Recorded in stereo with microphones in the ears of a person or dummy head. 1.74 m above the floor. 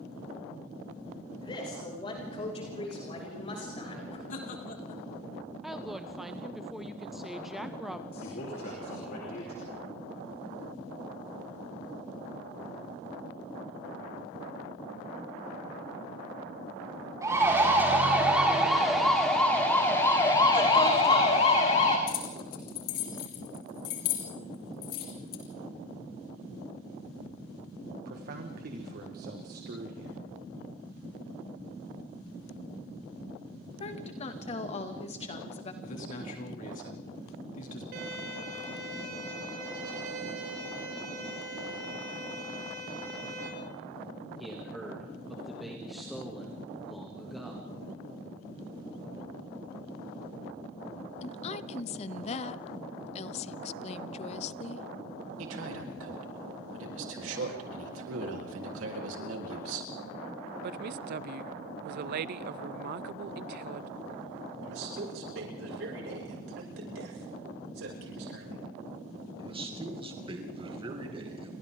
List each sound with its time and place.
1.4 s a woman speaking: 30° left (ahead or behind), 6 m; by 4.2 s 40° left (ahead or behind), 7.5 m
4.3 s laughter: 50° left (ahead or behind), 3 m
5.6 s a woman speaking: 5° right (ahead or behind), 0.5 m
8.1 s a man speaking: 60° left (ahead or behind), 4 m
17.2 s a siren: 15° right (ahead or behind), 4.5 m; by 22.0 s 45° left (ahead or behind), 4 m
22.1 s keys jangling: 55° left (ahead or behind), 4 m
28.1 s a man speaking: 55° right (ahead or behind), 1.6 m
33.8 s a woman speaking: 40° left (ahead or behind), 2 m
35.8 s a man speaking: 50° left (ahead or behind), 3 m
37.9 s a violin: 60° right (ahead or behind), 6 m
44.4 s a man speaking: 5° left (ahead or behind), 2.5 m
51.2 s a woman speaking: 35° left (ahead or behind), 0.9 m
55.4 s a man speaking: 90° right, 3.5 m
60.6 s a woman speaking: 55° right (ahead or behind), 0.5 m
64.6 s a man speaking: 80° right, 6.5 m
69.4 s a man speaking: 25° right (ahead or behind), 2 m